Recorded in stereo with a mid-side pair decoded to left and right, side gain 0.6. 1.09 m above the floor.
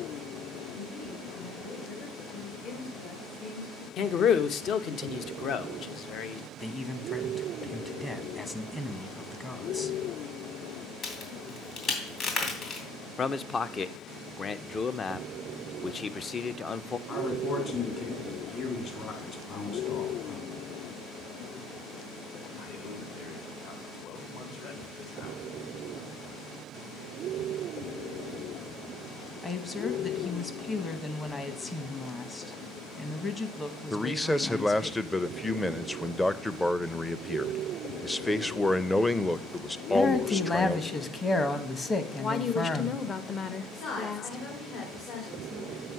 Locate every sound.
0.7 s a woman speaking: 65° left, 5 m
2.3 s a woman speaking: 40° left, 4 m
4.0 s a man speaking: 50° left, 0.8 m
6.6 s a man speaking: 15° left, 0.9 m
11.0 s a crack: 45° left, 2.5 m
13.2 s a man speaking: 30° left, 0.5 m
17.1 s a man speaking: 45° left, 3 m
22.6 s a man speaking: 60° left, 3 m
29.4 s a woman speaking: 20° left, 1.1 m
33.9 s a man speaking: 10° left, 0.5 m
39.9 s a man speaking: 25° left, 1.0 m
42.2 s a woman speaking: 35° left, 0.8 m
43.7 s a woman speaking: 60° left, 3 m